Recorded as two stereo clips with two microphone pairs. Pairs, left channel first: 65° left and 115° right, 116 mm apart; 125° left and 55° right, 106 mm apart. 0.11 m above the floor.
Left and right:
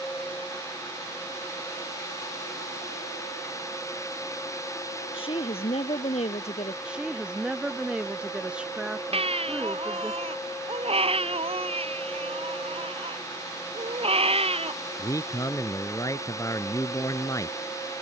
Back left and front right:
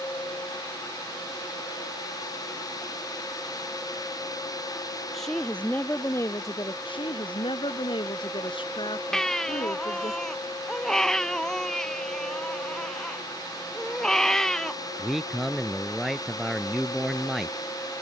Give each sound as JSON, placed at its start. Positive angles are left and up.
{"t": 5.1, "sound": "a woman speaking", "azimuth_deg": 35}
{"t": 6.8, "sound": "a woman speaking", "azimuth_deg": 165}
{"t": 9.1, "sound": "a baby crying", "azimuth_deg": -150}
{"t": 15.0, "sound": "a man speaking", "azimuth_deg": 30}